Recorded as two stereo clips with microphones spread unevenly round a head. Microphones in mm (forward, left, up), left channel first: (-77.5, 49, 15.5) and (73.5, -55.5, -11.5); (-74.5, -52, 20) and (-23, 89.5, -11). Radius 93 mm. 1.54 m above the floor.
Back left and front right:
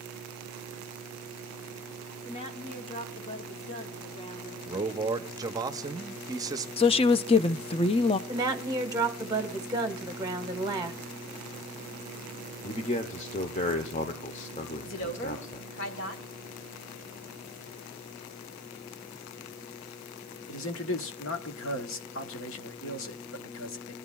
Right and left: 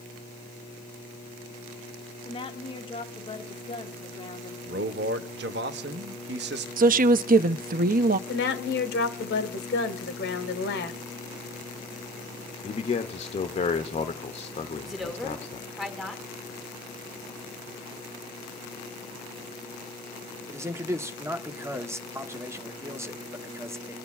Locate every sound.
2.2 s a woman speaking: 160° right, 1.6 m
4.7 s a man speaking: 40° left, 0.7 m
6.8 s a woman speaking: 95° left, 0.5 m
8.3 s a woman speaking: 105° right, 1.4 m
12.6 s a man speaking: 160° right, 0.9 m
14.8 s a woman speaking: 160° left, 2 m
20.5 s a man speaking: 145° left, 1.2 m